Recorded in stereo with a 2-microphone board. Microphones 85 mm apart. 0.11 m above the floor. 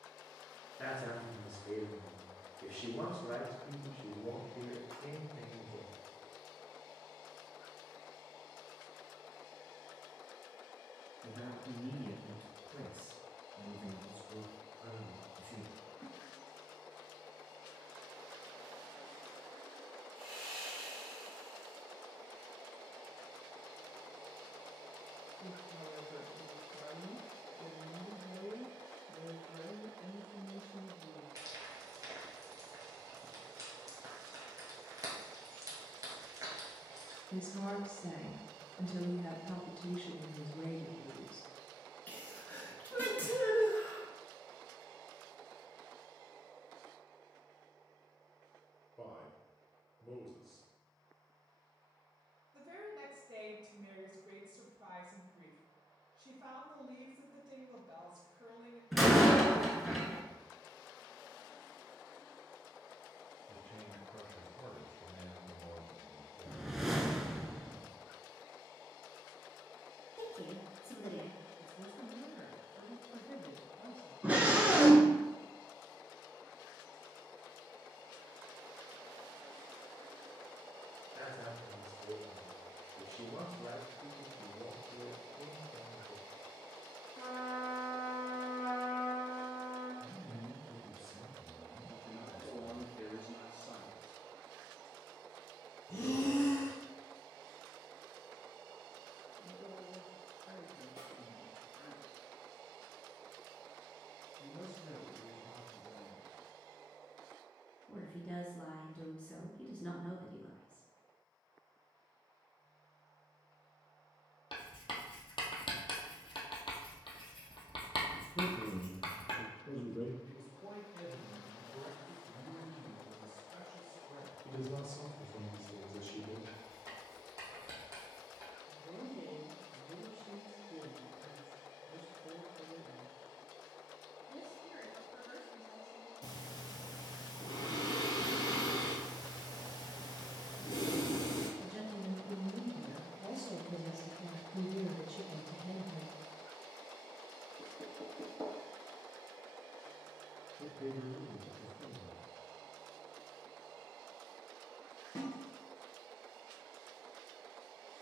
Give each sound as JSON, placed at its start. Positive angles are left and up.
{"t": 0.8, "sound": "a man speaking", "side_deg": 15, "distance_m": 1.7}
{"t": 4.9, "sound": "crushing", "side_deg": 50, "distance_m": 1.5}
{"t": 11.2, "sound": "a man speaking", "side_deg": -20, "distance_m": 1.1}
{"t": 16.0, "sound": "a snare drum", "side_deg": 20, "distance_m": 1.2}
{"t": 20.1, "sound": "sawing", "side_deg": -65, "distance_m": 2.0}
{"t": 25.4, "sound": "a woman speaking", "side_deg": -15, "distance_m": 1.1}
{"t": 31.4, "sound": "frying", "side_deg": -40, "distance_m": 1.6}
{"t": 37.3, "sound": "a woman speaking", "side_deg": 15, "distance_m": 1.1}
{"t": 42.1, "sound": "a sneeze", "side_deg": 20, "distance_m": 1.2}
{"t": 49.0, "sound": "a man speaking", "side_deg": 0, "distance_m": 1.5}
{"t": 52.5, "sound": "a woman speaking", "side_deg": -55, "distance_m": 1.9}
{"t": 58.9, "sound": "a door slam", "side_deg": 0, "distance_m": 0.9}
{"t": 63.5, "sound": "a man speaking", "side_deg": 20, "distance_m": 1.4}
{"t": 66.5, "sound": "a whoosh", "side_deg": -5, "distance_m": 0.5}
{"t": 70.2, "sound": "a woman speaking", "side_deg": 30, "distance_m": 1.2}
{"t": 71.6, "sound": "a woman speaking", "side_deg": 15, "distance_m": 1.3}
{"t": 74.2, "sound": "a scream", "side_deg": -15, "distance_m": 1.4}
{"t": 81.2, "sound": "a man speaking", "side_deg": -40, "distance_m": 1.5}
{"t": 87.2, "sound": "a trumpet", "side_deg": 20, "distance_m": 1.2}
{"t": 90.0, "sound": "a man speaking", "side_deg": 0, "distance_m": 1.2}
{"t": 91.9, "sound": "a man speaking", "side_deg": 20, "distance_m": 1.8}
{"t": 95.9, "sound": "breathing", "side_deg": 30, "distance_m": 1.1}
{"t": 99.4, "sound": "a man speaking", "side_deg": 0, "distance_m": 1.1}
{"t": 101.0, "sound": "a snare drum", "side_deg": -30, "distance_m": 1.5}
{"t": 104.4, "sound": "a woman speaking", "side_deg": 0, "distance_m": 1.8}
{"t": 107.9, "sound": "a woman speaking", "side_deg": 15, "distance_m": 1.2}
{"t": 114.5, "sound": "writing", "side_deg": 70, "distance_m": 0.9}
{"t": 118.3, "sound": "a man speaking", "side_deg": 10, "distance_m": 1.1}
{"t": 120.2, "sound": "a man speaking", "side_deg": -50, "distance_m": 1.9}
{"t": 124.5, "sound": "a man speaking", "side_deg": 30, "distance_m": 1.8}
{"t": 126.5, "sound": "writing", "side_deg": -40, "distance_m": 1.5}
{"t": 128.7, "sound": "a woman speaking", "side_deg": -25, "distance_m": 1.9}
{"t": 134.3, "sound": "a woman speaking", "side_deg": 10, "distance_m": 1.2}
{"t": 136.2, "sound": "breathing", "side_deg": 55, "distance_m": 0.6}
{"t": 141.6, "sound": "a woman speaking", "side_deg": -10, "distance_m": 1.7}
{"t": 147.6, "sound": "knocking", "side_deg": -5, "distance_m": 0.9}
{"t": 150.6, "sound": "a man speaking", "side_deg": -35, "distance_m": 1.3}
{"t": 155.2, "sound": "a snare drum", "side_deg": 35, "distance_m": 1.9}